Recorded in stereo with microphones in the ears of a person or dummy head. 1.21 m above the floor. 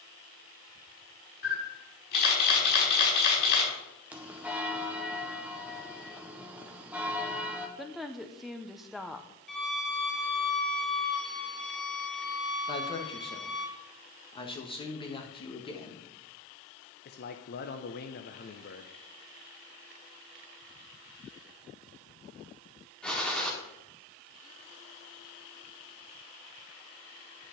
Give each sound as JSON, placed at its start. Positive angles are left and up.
{"t": 1.4, "sound": "a camera shutter", "side_deg": 65, "distance_m": 5.0}
{"t": 4.1, "sound": "a bell", "side_deg": -10, "distance_m": 0.6}
{"t": 7.8, "sound": "a woman speaking", "side_deg": 0, "distance_m": 0.7}
{"t": 9.5, "sound": "a violin", "side_deg": 5, "distance_m": 0.7}
{"t": 12.7, "sound": "a man speaking", "side_deg": 25, "distance_m": 1.2}
{"t": 17.1, "sound": "a man speaking", "side_deg": 45, "distance_m": 0.7}
{"t": 23.0, "sound": "a gunshot", "side_deg": 0, "distance_m": 1.5}